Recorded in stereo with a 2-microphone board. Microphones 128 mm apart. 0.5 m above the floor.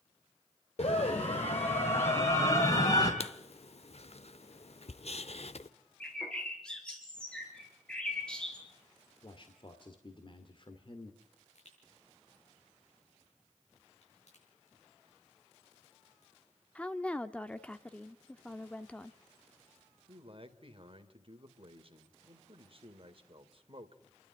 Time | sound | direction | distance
0.8 | a scream | 55° left (ahead or behind) | 1.5 m
3.2 | writing | 55° left (ahead or behind) | 0.9 m
6.0 | a bird | 5° left (ahead or behind) | 5 m
9.2 | a man speaking | 40° left (ahead or behind) | 1.8 m
11.2 | a pop | 60° left (ahead or behind) | 8 m
16.8 | a woman speaking | 10° left (ahead or behind) | 0.7 m
20.1 | a man speaking | 45° right (ahead or behind) | 2 m